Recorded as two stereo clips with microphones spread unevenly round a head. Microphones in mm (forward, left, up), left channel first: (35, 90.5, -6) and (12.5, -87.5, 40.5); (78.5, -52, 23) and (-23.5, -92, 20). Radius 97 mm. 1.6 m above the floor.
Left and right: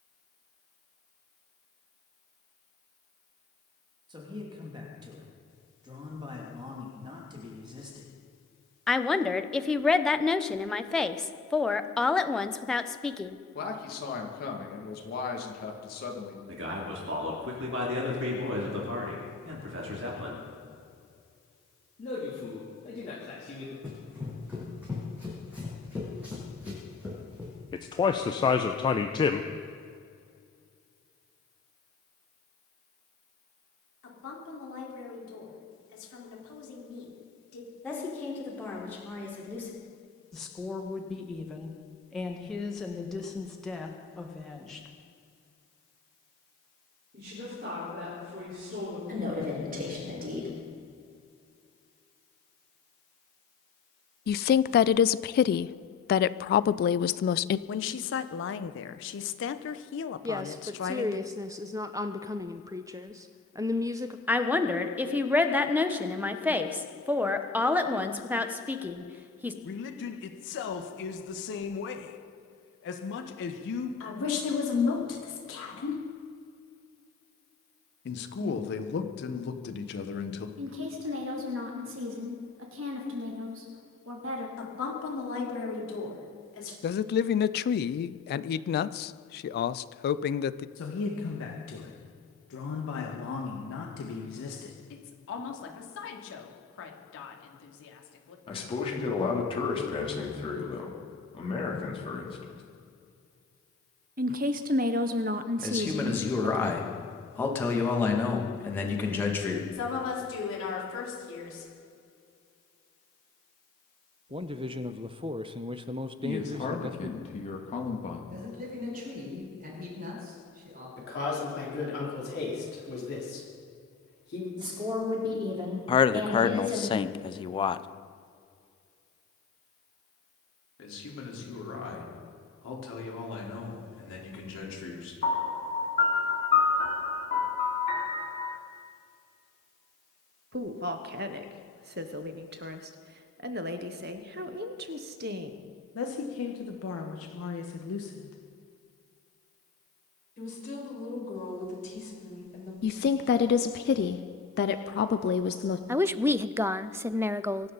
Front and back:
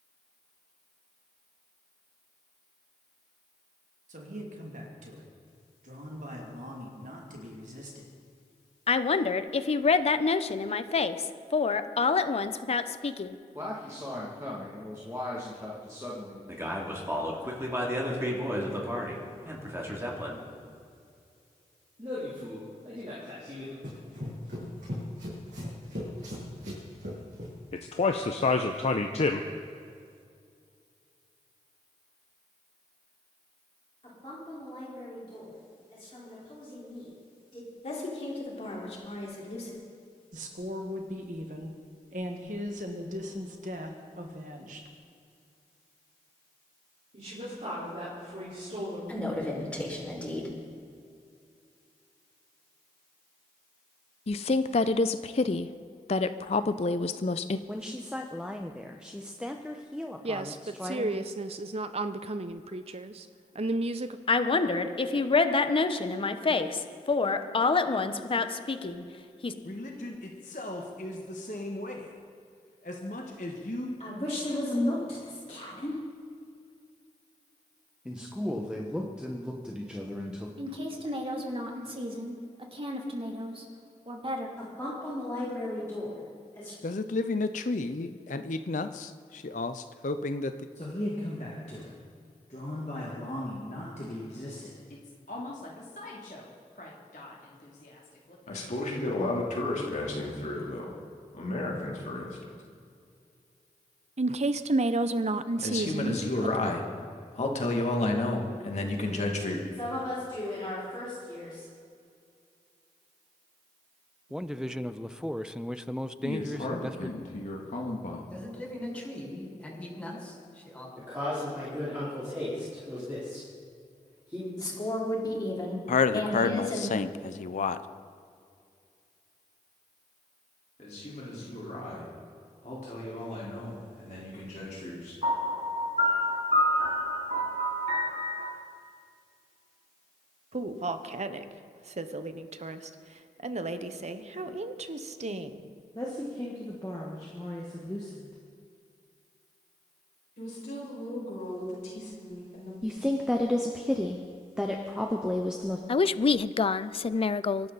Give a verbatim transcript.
So he had come back to it, drawn by a longing not to be resisted. I wondered if he read that notion in my face, for, all at once without speaking, Blackie saw him coming and was wise enough to suddenly The guide was followed quickly by the other three boys of the party and Professor Zeppelin. No, you fool. I do not class you. It's twice the size of Tiny Tim. A bump on the library door, as from an opposing knee, did... Thus he came to the barn which Marius had loosened. The score would be even, and his and the distance death avenged. You should have thought of that before you stole them. A note of invitation, indeed. You think that it is a pity that it probably was the most... In- when she sat lying there, she stamped her heel upon yes, it. Yes, but seriousness is not unbecoming in preachers. And the music... I wondered if he read that notion in my face, for, all at once, without speaking, he... Religion itself is the same way. As much as you... I wish there was a moat to this cabin. In school, they looked and looked at each other until... In case tomatoes are not in season, a can of tomatoes, or better, a bump on the library door. As Does it live in a tree and eat nuts? She asked, hoping that the... So he had come back to it, drawn by a longing not to be resisted. It's almost like a sideshow, cried Dot enthusiastically. I suppose you get a lot of tourists passing through, though. Americans, for instance. In case tomatoes are not in season. As human as you or I, I'll tell you all I know, and then you can judge for you. Some of us do in our first years. One division of La Force in which the most dangerous and desperate to your Columbine. Does it live in a tree and eat nuts? She asked. The cause of my good uncle's haste was this. He the score would be even. Heart of the cardinal sank as he watched. As human as you or I, I'll tell you all I know, and then you can judge for yourself. Ooh, volcanic, says the leading tourist. And the ladies say, how interesting. Thus he came to the barn which Marius had loosened. It was still the little girl with a teaspoon and the... You think that it is a pity that it probably was the most... I wish we had gone, said Marigold.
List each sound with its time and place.
4.1 s a man speaking: 165° right, 3 m
8.9 s a woman speaking: 5° right, 0.9 m
13.6 s a man speaking: 125° left, 2.5 m
16.5 s a man speaking: 90° right, 3 m
22.0 s a man speaking: 140° left, 3.5 m
23.8 s running footsteps: 175° right, 6.5 m
27.7 s a man speaking: 10° left, 0.7 m
34.0 s a woman speaking: 85° left, 4.5 m
37.8 s a woman speaking: straight ahead, 4.5 m
40.3 s a woman speaking: 170° left, 1.6 m
47.1 s a woman speaking: 140° right, 4.5 m
49.1 s a woman speaking: 55° right, 5.5 m
54.3 s a woman speaking: 40° left, 0.5 m
57.7 s a woman speaking: 115° left, 0.9 m
60.2 s a woman speaking: 155° right, 0.6 m
64.3 s a woman speaking: 20° right, 1.1 m
69.6 s a man speaking: 55° left, 1.5 m
74.0 s a woman speaking: 80° left, 4 m
78.0 s a man speaking: 115° left, 1.4 m
80.6 s a woman speaking: 120° right, 3 m
84.6 s a woman speaking: 100° left, 4 m
86.8 s a man speaking: 50° left, 0.6 m
90.8 s a man speaking: 75° left, 2.0 m
94.9 s a woman speaking: 65° left, 2.5 m
98.5 s a man speaking: 20° left, 3.5 m
104.2 s a woman speaking: 140° right, 0.7 m
105.6 s a man speaking: 5° left, 2.5 m
109.7 s a woman speaking: 90° left, 4.5 m
114.3 s a man speaking: 75° right, 0.6 m
116.2 s a man speaking: 25° left, 1.8 m
118.3 s a man speaking: 55° right, 6 m
121.0 s a man speaking: 120° left, 4.5 m
124.6 s a woman speaking: 30° right, 4 m
125.9 s a man speaking: 20° left, 0.7 m
130.8 s a man speaking: 75° left, 4.5 m
135.2 s a piano: 150° left, 3 m
140.5 s a woman speaking: 140° right, 1.1 m
145.9 s a woman speaking: 95° left, 1.4 m
150.4 s a woman speaking: 30° left, 5.5 m
152.8 s a woman speaking: 115° left, 0.6 m
155.9 s a woman speaking: 20° right, 0.5 m